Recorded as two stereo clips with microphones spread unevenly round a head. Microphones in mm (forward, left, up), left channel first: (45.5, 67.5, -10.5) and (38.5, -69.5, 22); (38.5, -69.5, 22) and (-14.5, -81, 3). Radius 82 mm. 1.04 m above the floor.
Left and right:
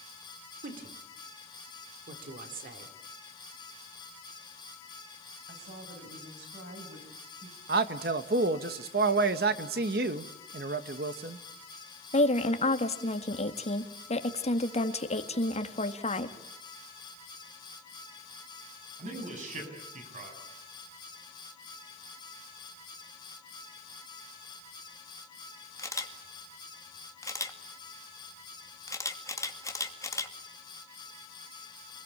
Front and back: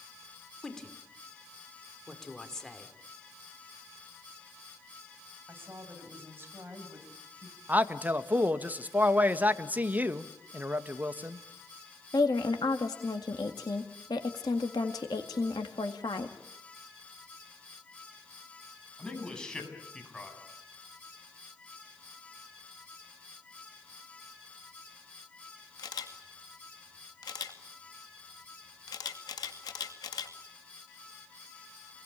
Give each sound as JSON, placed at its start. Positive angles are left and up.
{"t": 0.6, "sound": "a woman speaking", "azimuth_deg": -70, "distance_m": 3.5}
{"t": 5.5, "sound": "a woman speaking", "azimuth_deg": -120, "distance_m": 7.5}
{"t": 7.7, "sound": "a man speaking", "azimuth_deg": -125, "distance_m": 1.5}
{"t": 12.1, "sound": "a woman speaking", "azimuth_deg": 55, "distance_m": 1.8}
{"t": 19.0, "sound": "a man speaking", "azimuth_deg": -60, "distance_m": 8.0}
{"t": 25.8, "sound": "a camera shutter", "azimuth_deg": 25, "distance_m": 2.0}